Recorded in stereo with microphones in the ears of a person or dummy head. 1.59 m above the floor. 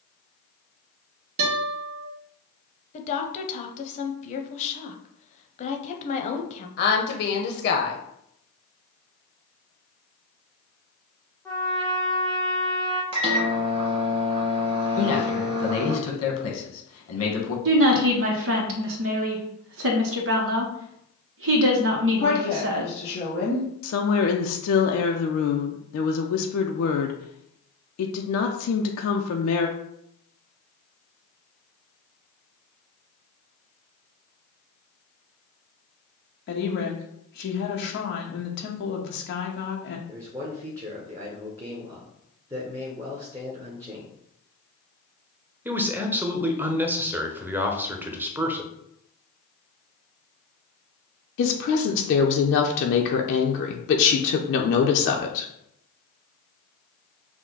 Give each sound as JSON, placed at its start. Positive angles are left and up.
{"t": 1.4, "sound": "a guitar", "side_deg": -35, "distance_m": 1.9}
{"t": 2.9, "sound": "a woman speaking", "side_deg": 40, "distance_m": 0.8}
{"t": 6.8, "sound": "a woman speaking", "side_deg": 60, "distance_m": 0.9}
{"t": 11.4, "sound": "a trumpet", "side_deg": 5, "distance_m": 1.0}
{"t": 13.1, "sound": "a microwave", "side_deg": -25, "distance_m": 0.6}
{"t": 15.0, "sound": "a man speaking", "side_deg": 80, "distance_m": 1.4}
{"t": 17.6, "sound": "a woman speaking", "side_deg": -65, "distance_m": 0.9}
{"t": 22.2, "sound": "a woman speaking", "side_deg": 35, "distance_m": 2.5}
{"t": 23.8, "sound": "a woman speaking", "side_deg": 80, "distance_m": 0.6}
{"t": 36.5, "sound": "a woman speaking", "side_deg": 60, "distance_m": 1.2}
{"t": 40.1, "sound": "a man speaking", "side_deg": -20, "distance_m": 0.8}
{"t": 45.6, "sound": "a man speaking", "side_deg": -10, "distance_m": 0.8}
{"t": 51.4, "sound": "a woman speaking", "side_deg": 65, "distance_m": 0.6}